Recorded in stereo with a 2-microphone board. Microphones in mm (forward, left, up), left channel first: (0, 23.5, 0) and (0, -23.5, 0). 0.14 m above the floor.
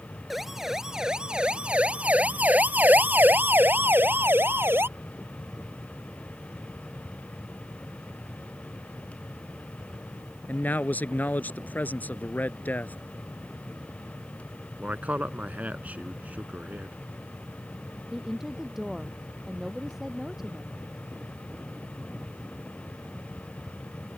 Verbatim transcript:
And now was acknowledged the presence of the Red Death. When I caught up my hat, she shook her head. He entered the door, and nobody said no to him.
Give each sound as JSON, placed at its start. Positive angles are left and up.
{"t": 0.3, "sound": "a siren", "side_deg": 0}
{"t": 10.5, "sound": "a man speaking", "side_deg": 35}
{"t": 14.8, "sound": "a man speaking", "side_deg": -35}
{"t": 18.1, "sound": "a woman speaking", "side_deg": -5}